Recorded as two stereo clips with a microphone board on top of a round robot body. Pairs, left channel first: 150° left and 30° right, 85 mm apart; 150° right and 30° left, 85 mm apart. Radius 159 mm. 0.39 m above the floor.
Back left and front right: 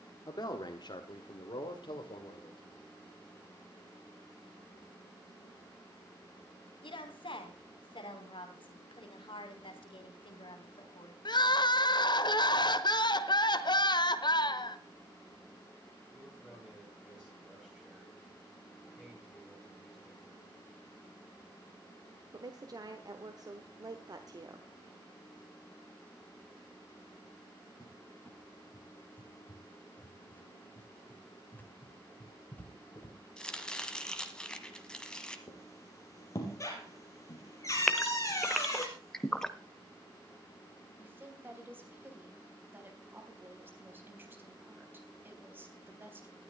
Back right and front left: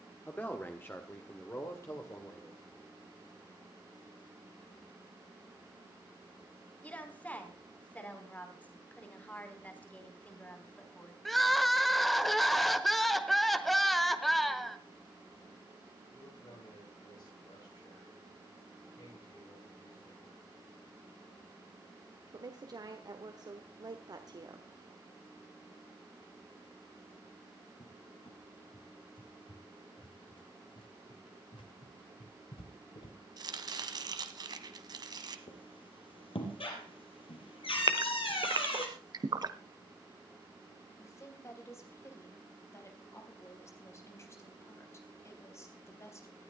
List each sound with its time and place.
0.3 s a man speaking: 145° left, 1.6 m; by 2.6 s 160° left, 3 m
6.8 s a woman speaking: 140° left, 3.5 m
11.2 s crying: 120° left, 1.1 m
16.1 s a man speaking: 110° right, 10 m
22.3 s a woman speaking: straight ahead, 1.4 m
27.8 s a cupboard door: 140° right, 2.0 m
33.4 s chopping: 70° left, 1.3 m
35.5 s a squeak: 155° right, 3.5 m
37.9 s a gasp: 65° left, 1.2 m
41.0 s a woman speaking: 95° right, 3.5 m